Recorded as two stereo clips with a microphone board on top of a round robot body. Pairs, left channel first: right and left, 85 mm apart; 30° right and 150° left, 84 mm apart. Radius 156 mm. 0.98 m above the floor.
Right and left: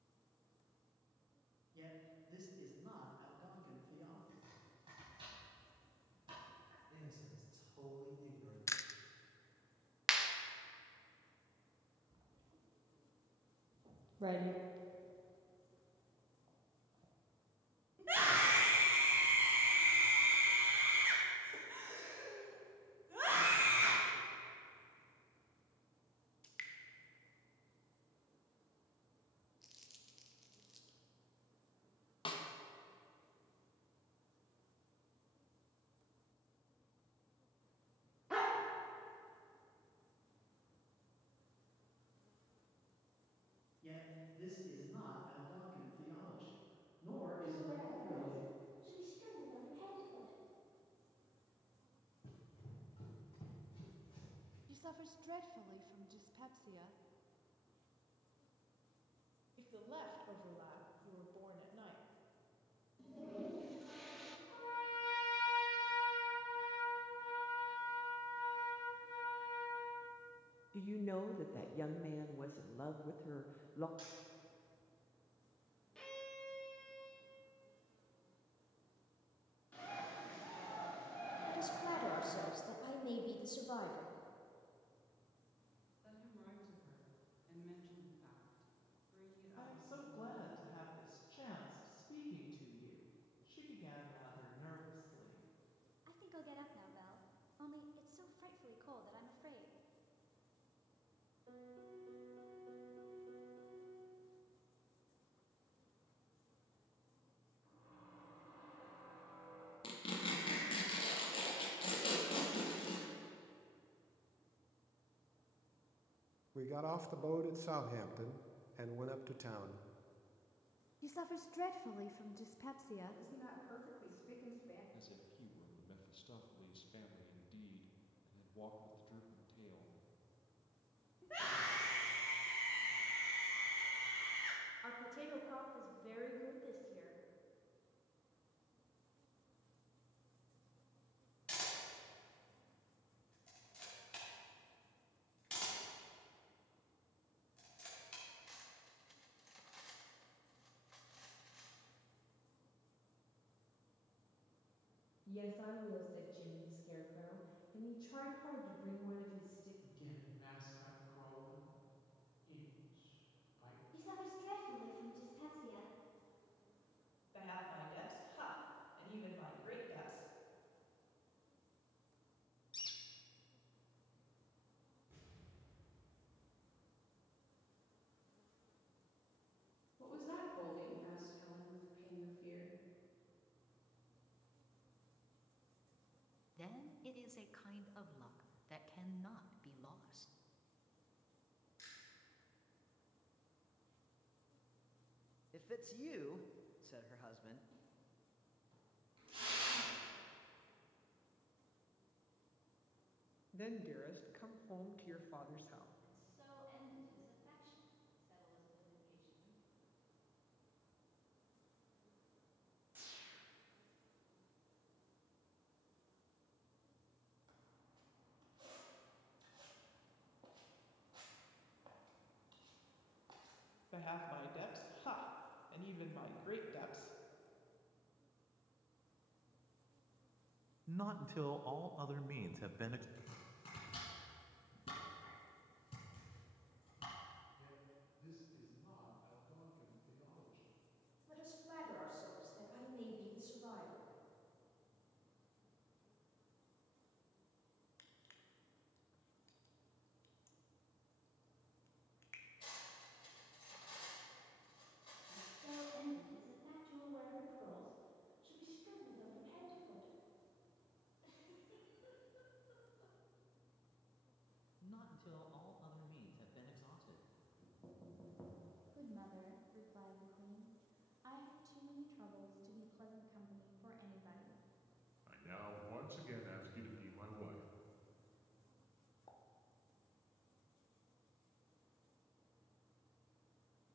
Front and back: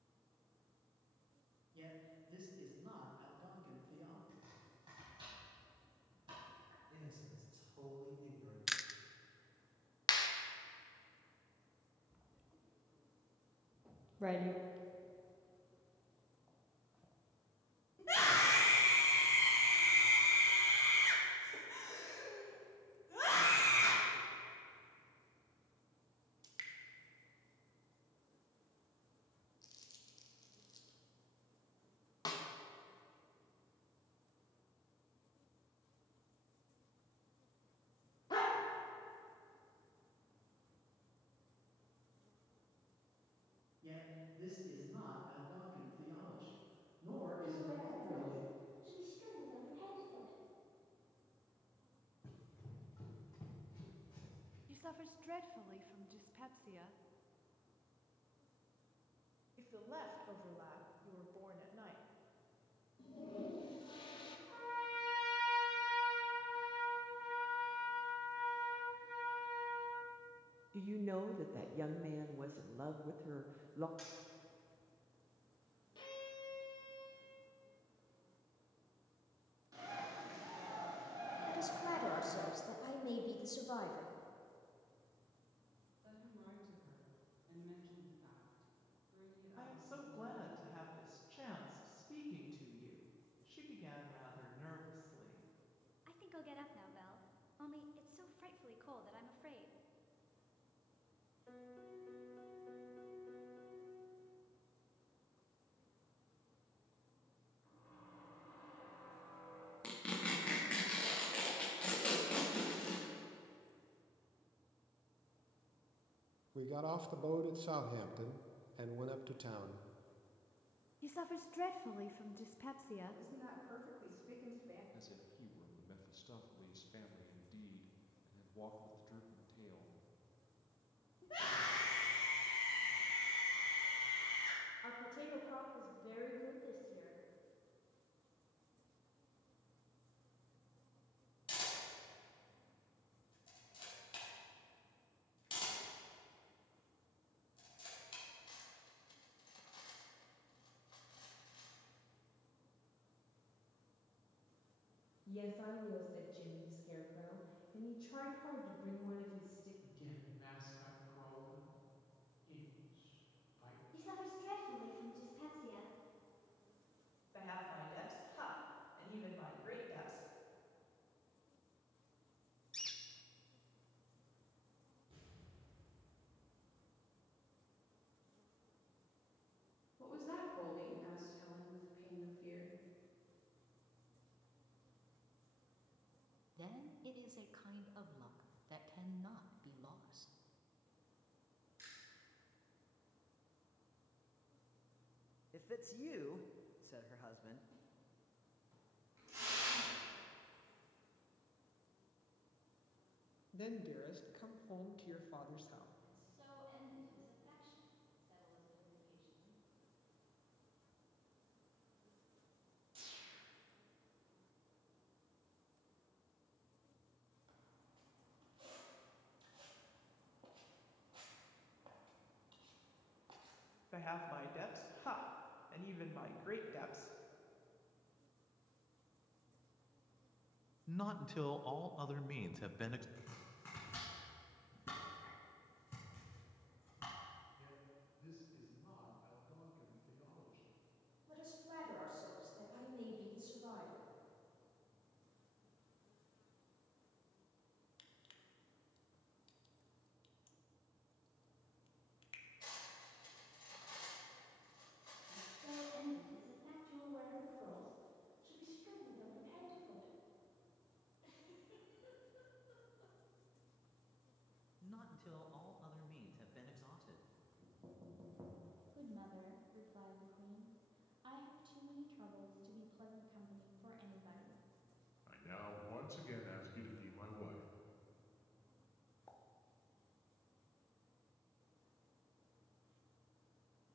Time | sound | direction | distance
1.7 | a man speaking | 130° left | 1.8 m
4.3 | chopping | 120° left | 3.5 m
6.9 | a man speaking | 130° left | 3 m
8.7 | chewing | 125° right | 0.5 m
10.1 | a clap | 5° left | 0.8 m
12.1 | writing | 75° left | 1.1 m
18.0 | a scream | 25° left | 2 m
26.4 | dripping | 170° right | 0.5 m
29.6 | crumpling | straight ahead | 1.3 m
32.2 | a snare drum | 70° right | 1.0 m
38.3 | a dog barking | 5° left | 0.6 m
43.8 | a man speaking | 175° right | 2 m
47.4 | a woman speaking | 115° left | 3.5 m
52.2 | running footsteps | 95° right | 3.5 m
54.7 | a woman speaking | 80° left | 0.7 m
59.6 | a woman speaking | 95° left | 1.3 m
63.0 | a toilet flushing | straight ahead | 0.6 m
64.5 | a trumpet | 125° right | 1.6 m
70.7 | a woman speaking | 150° right | 0.6 m
74.0 | a dropped coin | 55° left | 2.5 m
76.0 | a violin | 10° right | 1.0 m
79.7 | a bird | 165° right | 2.0 m
81.5 | a woman speaking | 65° right | 1.2 m
86.0 | a woman speaking | straight behind | 2.5 m
89.6 | a woman speaking | 115° right | 1.2 m
96.1 | a woman speaking | 75° left | 1.0 m
101.5 | a piano | 55° left | 0.7 m
107.6 | a squeak | 30° left | 3 m
109.8 | tearing paper | 105° right | 1.5 m
116.5 | a man speaking | 150° left | 0.6 m
121.0 | a woman speaking | 75° right | 0.5 m
123.0 | a woman speaking | 155° right | 1.8 m
124.9 | a man speaking | 70° right | 0.9 m
131.2 | a scream | 15° right | 1.3 m
134.8 | a woman speaking | straight ahead | 2.0 m
141.5 | a camera shutter | 10° right | 2.5 m
148.5 | cutlery clinking | 5° left | 0.7 m
155.3 | a woman speaking | 55° right | 1.2 m
159.8 | a woman speaking | 60° right | 3.5 m
163.9 | a woman speaking | 75° right | 2 m
167.3 | a woman speaking | 80° right | 4 m
172.7 | a bird | 110° right | 0.6 m
175.1 | an explosion | 155° left | 2.5 m
180.0 | a woman speaking | 75° right | 3.5 m
186.6 | a woman speaking | 175° right | 0.6 m
191.8 | chewing | 150° right | 2.5 m
195.5 | a man speaking | 30° right | 0.6 m
197.7 | a splash | 100° left | 3 m
203.5 | a woman speaking | 20° right | 0.6 m
206.0 | a woman speaking | 150° left | 3.5 m
212.9 | a whoosh | 160° left | 1.4 m
217.5 | a squeak | 125° left | 0.6 m
223.9 | a woman speaking | 90° right | 1.1 m
230.9 | a man speaking | 50° left | 0.7 m
233.2 | chopping | 95° right | 1.8 m
237.6 | a man speaking | 60° right | 4 m
241.3 | a woman speaking | 160° left | 4 m
248.0 | crushing | 30° right | 0.7 m
252.6 | cutlery clinking | 65° right | 3.5 m
255.3 | a woman speaking | 120° left | 1.7 m
256.9 | a woman speaking | 105° left | 3 m
261.2 | a giggle | 55° right | 1.3 m
264.8 | a man speaking | 115° right | 0.7 m
267.6 | knocking | 160° right | 1.8 m
268.9 | a woman speaking | 135° left | 1.1 m
275.3 | a man speaking | 25° left | 1.4 m
279.3 | a pop | 95° right | 1.0 m